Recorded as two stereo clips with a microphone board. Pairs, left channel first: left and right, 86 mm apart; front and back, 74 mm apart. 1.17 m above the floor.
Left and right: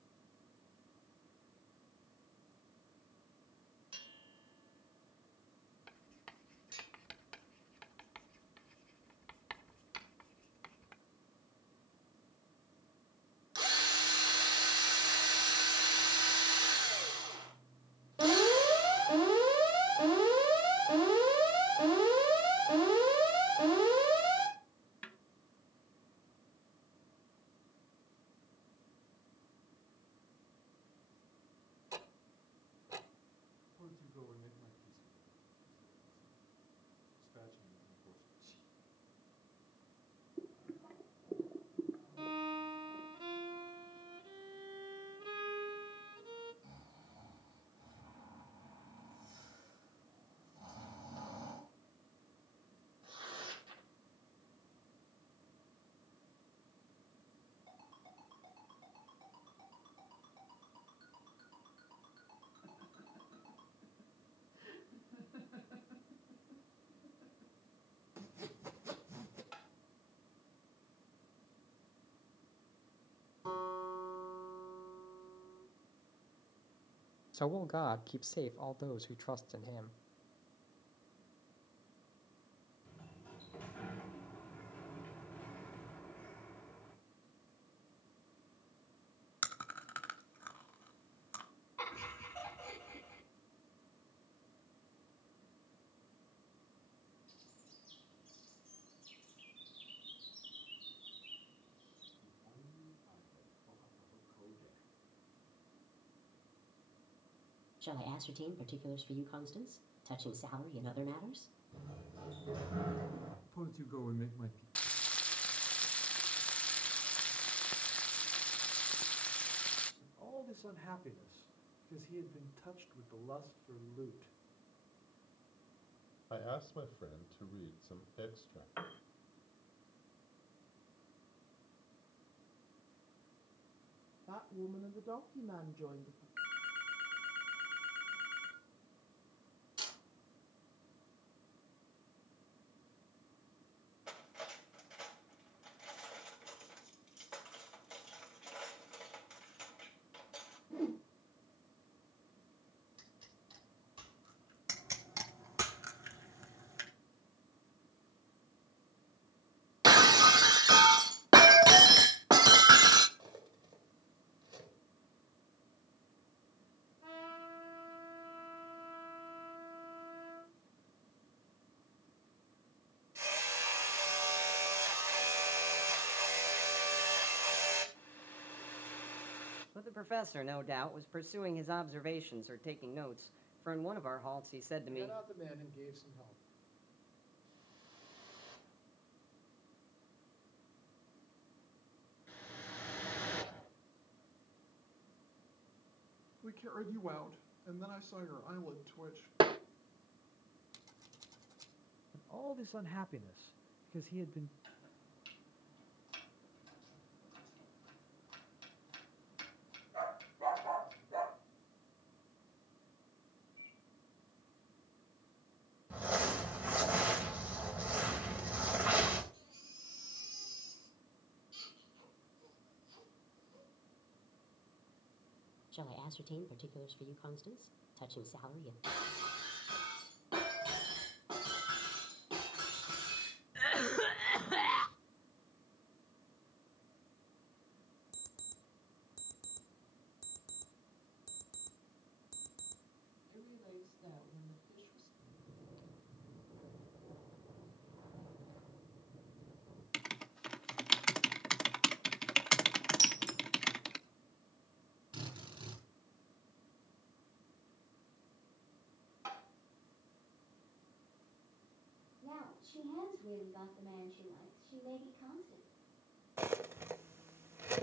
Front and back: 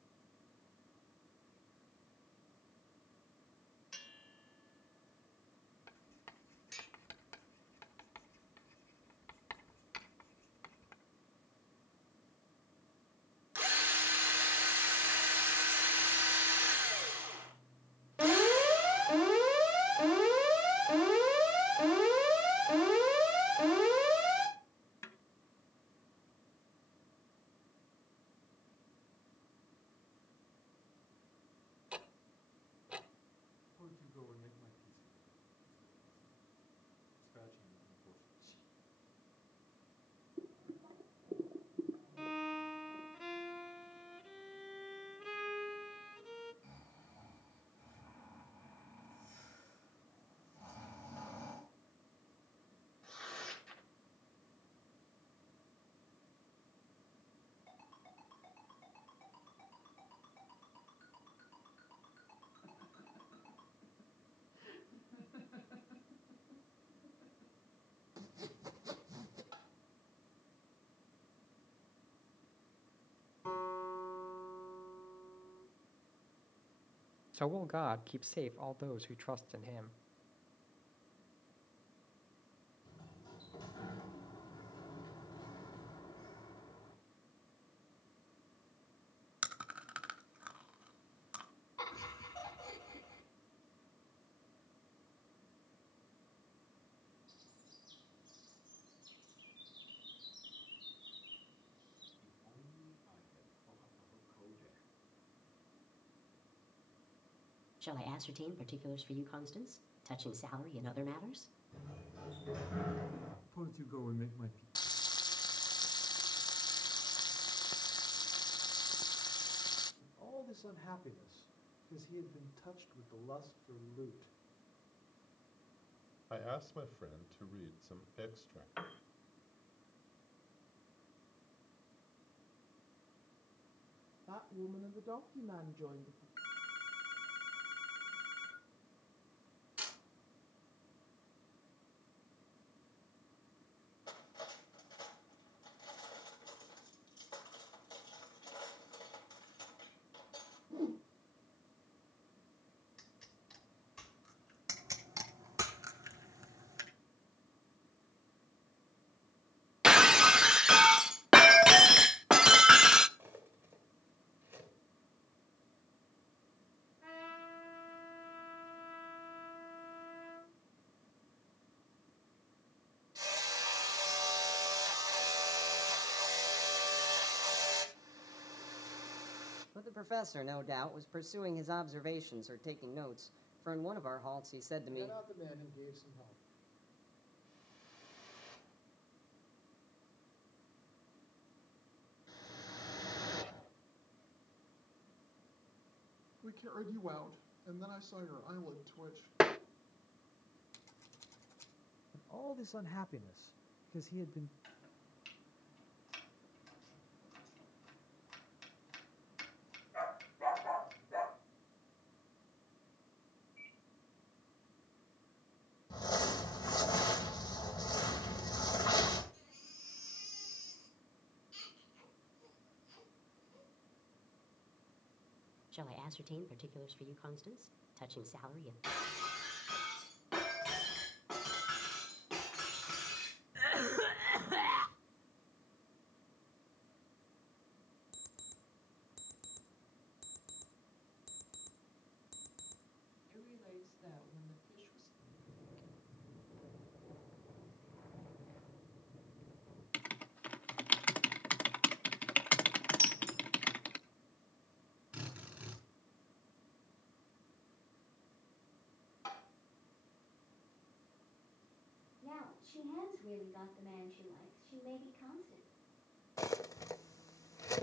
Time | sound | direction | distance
3.9 | a bell | 85° right | 2.5 m
5.9 | writing | 20° left | 0.9 m
9.9 | a finger snap | 75° right | 2.5 m
13.6 | a drill | 115° right | 3.5 m
18.2 | an alarm | 100° right | 8.5 m
25.0 | a snare drum | 20° left | 0.7 m
31.9 | ticking | 115° right | 1.0 m
33.7 | a man speaking | 60° right | 5.5 m
38.4 | whispering | 40° right | 0.6 m
40.4 | boiling | 175° right | 0.6 m
42.2 | a violin | 95° right | 1.1 m
46.6 | snoring | 65° right | 7 m
53.0 | tearing paper | 80° right | 3.5 m
57.7 | a ringtone | 65° right | 10 m
62.6 | laughter | 55° right | 6 m
68.2 | sawing | 145° right | 1.5 m
69.5 | tapping | 175° right | 2 m
73.5 | a guitar | 60° right | 9.5 m
77.3 | a man speaking | 110° left | 0.6 m
82.8 | a sliding door | 15° left | 1.6 m
89.4 | chewing | 130° left | 1.1 m
91.8 | laughter | 25° left | 2.5 m
97.3 | a bird | 165° left | 2.5 m
102.2 | a man speaking | 90° right | 7 m
107.8 | a woman speaking | 100° right | 2.5 m
111.7 | a sliding door | 100° right | 10 m
113.5 | a man speaking | 45° left | 1.7 m
114.8 | frying | 15° left | 0.5 m
120.0 | a man speaking | 25° right | 2.5 m
126.3 | a man speaking | 90° left | 1.0 m
128.8 | a piano | 70° left | 1.0 m
134.3 | a woman speaking | 135° right | 1.1 m
136.4 | a phone ringing | 20° right | 1.5 m
139.8 | a camera shutter | 110° right | 5 m
144.1 | cutlery clinking | 10° right | 3.5 m
150.7 | a whoosh | 170° right | 2.5 m
153.0 | a pop | 80° right | 3.5 m
154.7 | a pop | 140° right | 1.7 m
159.8 | breaking glass | 100° right | 0.6 m
163.2 | cutlery clinking | 120° right | 3 m
167.0 | a trumpet | 100° right | 8.5 m
173.2 | hammering | 145° right | 2.5 m
177.9 | a hair dryer | 155° left | 0.9 m
179.8 | a man speaking | 150° right | 0.8 m
184.9 | a man speaking | 5° left | 3.5 m
187.4 | a whoosh | 75° right | 6 m
192.3 | a whoosh | 25° left | 3 m
196.4 | a woman speaking | 150° right | 2 m
199.4 | tapping | 100° right | 0.7 m
200.7 | scissors | 50° right | 1.7 m
202.1 | a man speaking | 30° right | 0.7 m
204.6 | chopping | 95° right | 7 m
209.9 | a dog barking | 65° right | 7.5 m
213.6 | a microwave | 70° right | 9.5 m
215.9 | crumpling | 20° right | 3 m
219.3 | a baby crying | 80° right | 9.5 m
225.7 | a woman speaking | 100° left | 0.9 m
228.8 | breaking glass | 90° right | 7 m
233.6 | a cough | 160° left | 0.6 m
238.1 | an alarm clock | 100° left | 0.9 m
243.3 | a woman speaking | 85° right | 7.5 m
245.2 | snoring | 65° right | 4 m
249.9 | writing | 20° left | 0.7 m
253.0 | breaking glass | 125° right | 3 m
255.1 | a drill | 105° right | 5 m
259.2 | tapping | 40° right | 5 m
262.2 | a woman speaking | 75° right | 7 m
266.4 | cutlery clinking | 35° right | 0.7 m